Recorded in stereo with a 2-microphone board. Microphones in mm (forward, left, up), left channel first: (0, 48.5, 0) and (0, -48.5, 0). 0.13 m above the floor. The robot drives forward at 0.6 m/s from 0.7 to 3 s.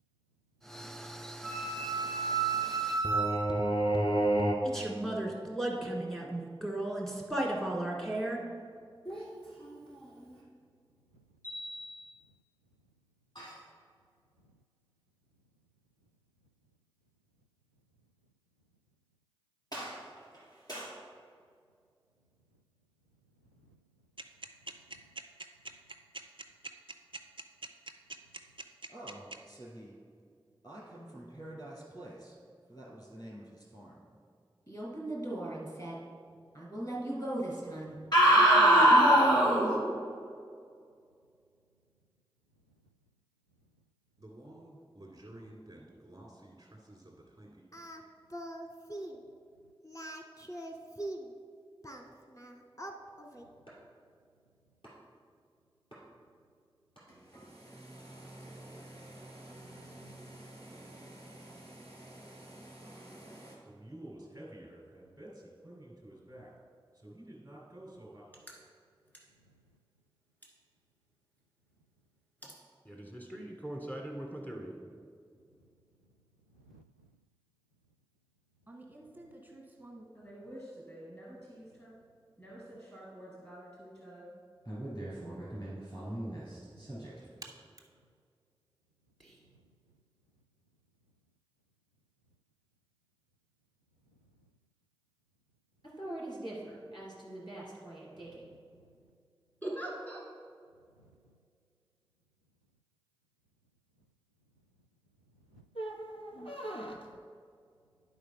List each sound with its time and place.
1.4 s a flute: 10° left (ahead or behind), 3 m
3.0 s singing: 55° left (ahead or behind), 0.8 m
4.6 s a woman speaking: 5° left (ahead or behind), 1.4 m
9.1 s a child speaking: 70° left (ahead or behind), 2.5 m
11.4 s a chime: 25° left (ahead or behind), 2.5 m
13.3 s dishes clattering: 60° left (ahead or behind), 3.5 m
19.7 s a gunshot: 45° left (ahead or behind), 2.5 m
24.2 s ticking: 65° right (ahead or behind), 0.5 m
28.9 s a man speaking: 50° left (ahead or behind), 2.5 m
34.7 s a woman speaking: 40° left (ahead or behind), 2 m
38.1 s a scream: 50° left (ahead or behind), 2.5 m
44.2 s a man speaking: 35° right (ahead or behind), 1.6 m
47.7 s singing: 35° left (ahead or behind), 0.6 m
53.7 s chopping: 65° left (ahead or behind), 2.5 m
57.1 s a hair dryer: 45° left (ahead or behind), 1.6 m
63.7 s a man speaking: 30° right (ahead or behind), 1.8 m
68.3 s crushing: 15° left (ahead or behind), 1.5 m
72.8 s a man speaking: 20° left (ahead or behind), 1.1 m
78.7 s a woman speaking: 20° right (ahead or behind), 1.0 m
80.2 s a woman speaking: 30° left (ahead or behind), 1.6 m
84.7 s a man speaking: 50° left (ahead or behind), 2.5 m
87.4 s a crack: 40° right (ahead or behind), 0.7 m
89.2 s whispering: centre (ahead or behind), 1.2 m
95.8 s a woman speaking: 55° left (ahead or behind), 2.5 m
99.6 s a giggle: 15° left (ahead or behind), 1.4 m
105.8 s a squeak: 75° left (ahead or behind), 0.7 m